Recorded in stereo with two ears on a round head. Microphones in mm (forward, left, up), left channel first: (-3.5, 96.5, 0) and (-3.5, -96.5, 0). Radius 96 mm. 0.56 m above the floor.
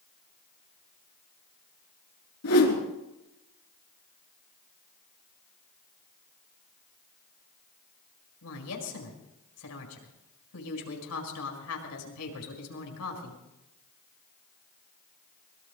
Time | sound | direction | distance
2.4 | a whoosh | 80° left | 4 m
8.4 | a woman speaking | 80° left | 5 m